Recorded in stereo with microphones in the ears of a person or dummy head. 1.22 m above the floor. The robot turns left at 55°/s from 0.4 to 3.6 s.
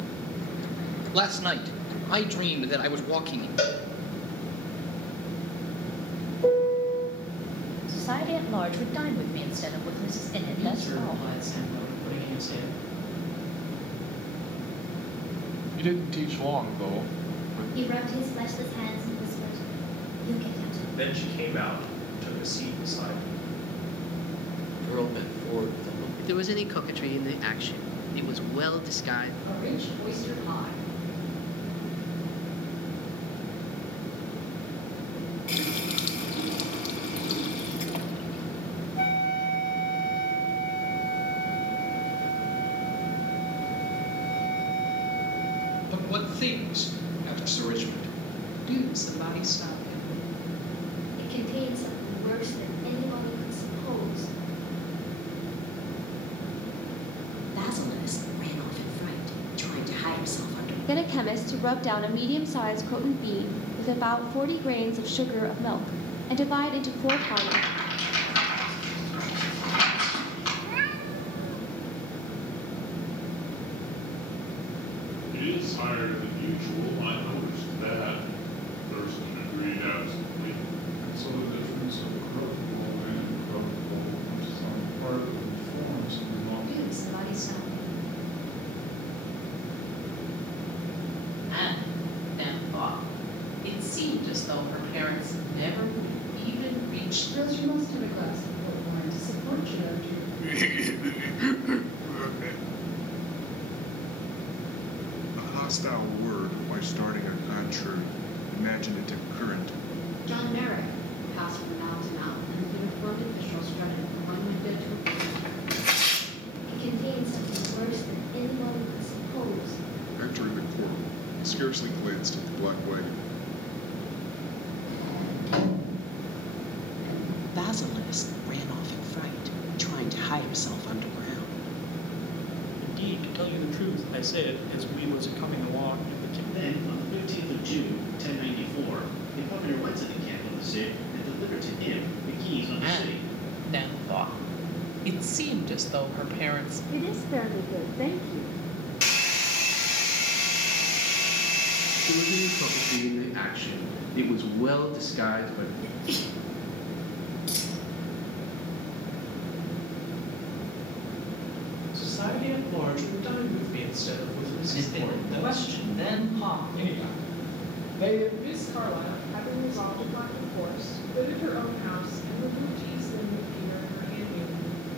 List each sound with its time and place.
1.1 s a man speaking: 155° right, 0.7 m; by 3.5 s 75° left, 0.7 m
3.6 s a cowbell: 75° left (ahead or behind), 3.5 m
6.4 s a piano: 30° left (ahead or behind), 4 m
7.9 s a woman speaking: 15° left (ahead or behind), 1.2 m
10.6 s a man speaking: 40° left (ahead or behind), 5 m
15.8 s a man speaking: centre (ahead or behind), 0.9 m
17.7 s a woman speaking: 45° left (ahead or behind), 5 m
20.9 s a man speaking: 90° left, 4 m
24.8 s a man speaking: 30° left (ahead or behind), 1.4 m
26.2 s a man speaking: 60° left (ahead or behind), 0.5 m
29.4 s a woman speaking: 85° left, 4.5 m
35.5 s a running tap: 35° left (ahead or behind), 0.7 m
39.0 s a flute: 25° left (ahead or behind), 0.8 m
45.9 s a man speaking: 35° left (ahead or behind), 2.0 m
48.7 s a woman speaking: 75° left (ahead or behind), 2 m
51.2 s a woman speaking: 75° left (ahead or behind), 3.5 m
57.5 s a woman speaking: 65° left (ahead or behind), 2.5 m
60.9 s a woman speaking: 25° left (ahead or behind), 0.7 m
67.1 s a rattle: 80° left, 3.5 m
70.6 s a cat meowing: 60° right (ahead or behind), 0.9 m
75.3 s a man speaking: 55° left (ahead or behind), 2.5 m
81.0 s a man speaking: 80° left, 4 m
86.7 s a woman speaking: 55° left (ahead or behind), 4.5 m
91.5 s a woman speaking: 65° left (ahead or behind), 4.5 m
97.3 s a woman speaking: 85° left, 2.5 m
100.4 s laughter: 5° left (ahead or behind), 0.7 m
105.4 s a man speaking: 75° left (ahead or behind), 1.1 m
110.3 s a woman speaking: 45° left (ahead or behind), 1.5 m
115.1 s tearing paper: 50° left (ahead or behind), 1.2 m
116.7 s a woman speaking: 30° left (ahead or behind), 5.5 m
120.2 s a man speaking: 75° left (ahead or behind), 1.3 m
124.9 s a sliding door: 60° left (ahead or behind), 2.5 m
127.4 s a woman speaking: 15° left (ahead or behind), 0.8 m
132.8 s a man speaking: 75° left (ahead or behind), 0.9 m
136.5 s a man speaking: 60° left (ahead or behind), 1.8 m
142.8 s a woman speaking: 30° right (ahead or behind), 0.6 m
146.9 s a woman speaking: 20° left (ahead or behind), 0.5 m
149.0 s a hair dryer: 75° left (ahead or behind), 1.3 m
152.0 s a man speaking: 70° left (ahead or behind), 0.9 m
155.8 s a sneeze: 25° left (ahead or behind), 2.5 m
157.5 s a dropped coin: 65° left (ahead or behind), 3.5 m
161.9 s a woman speaking: 35° left (ahead or behind), 5 m
164.7 s a man speaking: 60° left (ahead or behind), 5.5 m
166.8 s a man speaking: 35° left (ahead or behind), 1.9 m
168.4 s a woman speaking: 45° left (ahead or behind), 1.7 m